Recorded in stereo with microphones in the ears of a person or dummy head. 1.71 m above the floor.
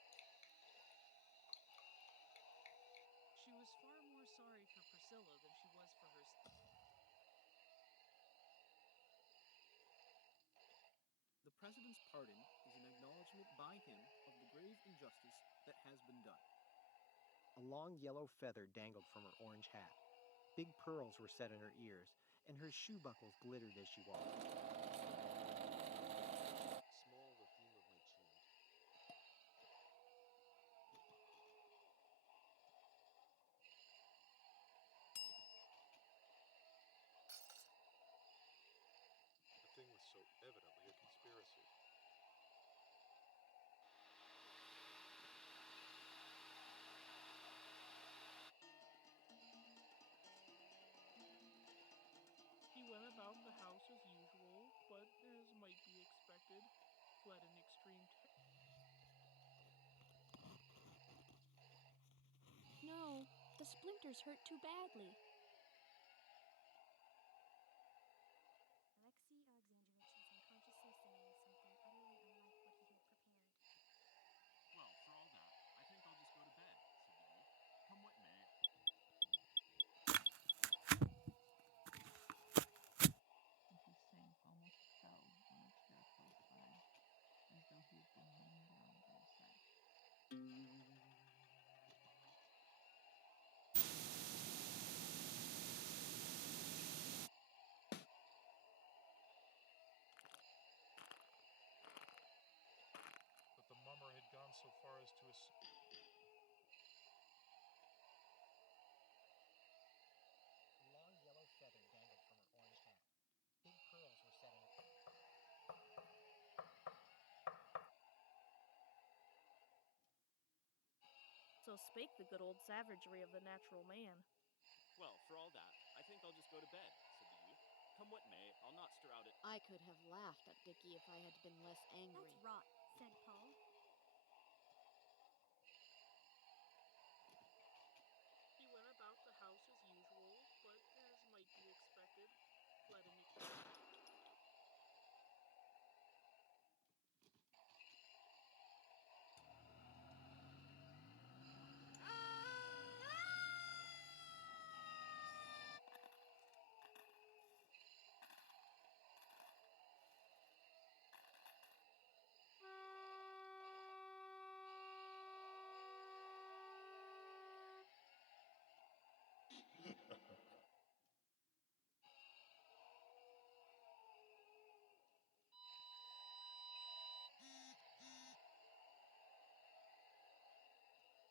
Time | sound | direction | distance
0.1 | dripping | 45° left (ahead or behind) | ?
3.4 | a woman speaking | 65° right (ahead or behind) | ?
6.4 | a pop | 25° left (ahead or behind) | ?
11.4 | a man speaking | 50° left (ahead or behind) | ?
17.6 | a man speaking | 10° left (ahead or behind) | ?
24.1 | a drill | 35° right (ahead or behind) | ?
26.9 | a man speaking | 20° right (ahead or behind) | ?
29.1 | a pop | 30° left (ahead or behind) | ?
35.1 | a bell | 60° left (ahead or behind) | ?
37.3 | breaking glass | 15° right (ahead or behind) | ?
39.6 | a man speaking | 5° left (ahead or behind) | ?
43.8 | a hair dryer | centre (ahead or behind) | ?
48.6 | a guitar | 20° left (ahead or behind) | ?
52.8 | a woman speaking | 15° left (ahead or behind) | ?
58.4 | a zipper | 80° left | ?
62.8 | a woman speaking | 30° right (ahead or behind) | ?
69.0 | a woman speaking | 90° right | ?
74.7 | a man speaking | 75° left (ahead or behind) | ?
78.6 | an alarm | 10° right (ahead or behind) | ?
80.1 | tearing paper | 70° right (ahead or behind) | ?
83.7 | a woman speaking | 50° left (ahead or behind) | ?
90.3 | a guitar | 60° left (ahead or behind) | ?
93.7 | a hiss | 55° right (ahead or behind) | ?
97.9 | a snare drum | 60° left (ahead or behind) | ?
100.1 | a crack | 55° left (ahead or behind) | ?
103.6 | a man speaking | 5° left (ahead or behind) | ?
105.6 | hammering | 50° left (ahead or behind) | ?
110.8 | a man speaking | 30° left (ahead or behind) | ?
114.8 | knocking | 85° left | ?
121.6 | a woman speaking | 45° left (ahead or behind) | ?
125.0 | a man speaking | 45° left (ahead or behind) | ?
129.4 | a woman speaking | 30° left (ahead or behind) | ?
132.1 | a woman speaking | 40° right (ahead or behind) | ?
138.6 | a woman speaking | 80° right | ?
143.4 | a gunshot | 10° left (ahead or behind) | ?
149.4 | a siren | 60° left (ahead or behind) | ?
155.9 | a dropped coin | 65° left (ahead or behind) | ?
162.6 | a flute | 5° left (ahead or behind) | ?
169.5 | laughter | 40° left (ahead or behind) | ?
175.5 | a violin | centre (ahead or behind) | ?
177.4 | a phone buzzing | 85° left | ?